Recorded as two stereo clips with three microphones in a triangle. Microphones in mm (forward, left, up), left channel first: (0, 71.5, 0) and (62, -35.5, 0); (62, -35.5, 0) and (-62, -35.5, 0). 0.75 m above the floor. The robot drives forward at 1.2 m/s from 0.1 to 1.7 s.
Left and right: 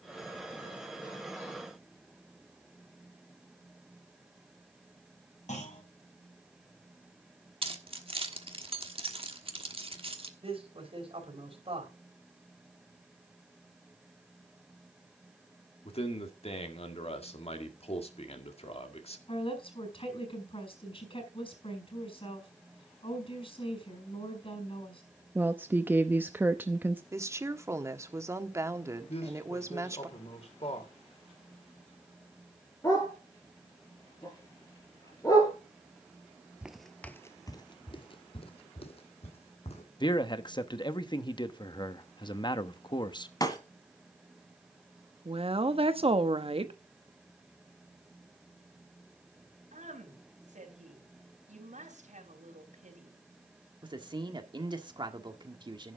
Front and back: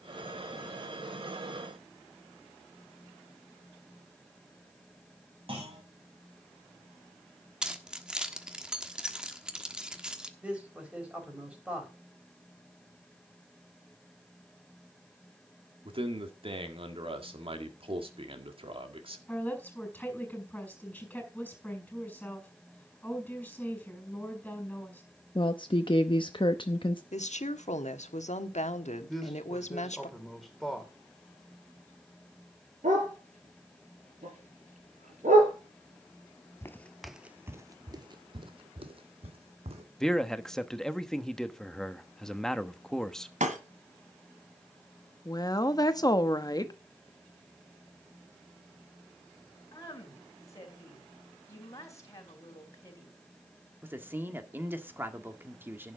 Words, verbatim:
This was his uppermost thought. Within the thing under us, a mighty pulse began to throb. Her lips were tightly compressed, and she kept whispering to herself, "O dear Saviour, Lord, thou knowest." Whilst he gave these curt and cons- His cheerfulness was unbounded, this and it was, was matched by uppermost thought. Vera had accepted everything he did for her as a matter of course. Well, that's all right. Um, said he, you must have a little pity. It was a scene of indescribable confusion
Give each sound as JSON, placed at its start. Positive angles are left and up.
{"t": 5.5, "sound": "a clunk", "azimuth_deg": 135, "distance_m": 6.5}
{"t": 7.6, "sound": "keys jangling", "azimuth_deg": -100, "distance_m": 1.3}
{"t": 10.4, "sound": "a man speaking", "azimuth_deg": -100, "distance_m": 4.5}
{"t": 15.8, "sound": "a man speaking", "azimuth_deg": 145, "distance_m": 1.8}
{"t": 19.3, "sound": "a woman speaking", "azimuth_deg": 80, "distance_m": 5.0}
{"t": 25.4, "sound": "a woman speaking", "azimuth_deg": 5, "distance_m": 0.7}
{"t": 27.1, "sound": "a woman speaking", "azimuth_deg": 5, "distance_m": 1.3}
{"t": 29.1, "sound": "a man speaking", "azimuth_deg": 90, "distance_m": 3.5}
{"t": 32.8, "sound": "a dog barking", "azimuth_deg": 180, "distance_m": 4.5}
{"t": 36.6, "sound": "footsteps", "azimuth_deg": 10, "distance_m": 0.7}
{"t": 40.0, "sound": "a man speaking", "azimuth_deg": 85, "distance_m": 0.9}
{"t": 43.4, "sound": "breaking glass", "azimuth_deg": 180, "distance_m": 1.7}
{"t": 45.2, "sound": "a woman speaking", "azimuth_deg": -50, "distance_m": 1.1}
{"t": 49.7, "sound": "a woman speaking", "azimuth_deg": -65, "distance_m": 4.5}
{"t": 53.8, "sound": "a man speaking", "azimuth_deg": -110, "distance_m": 1.5}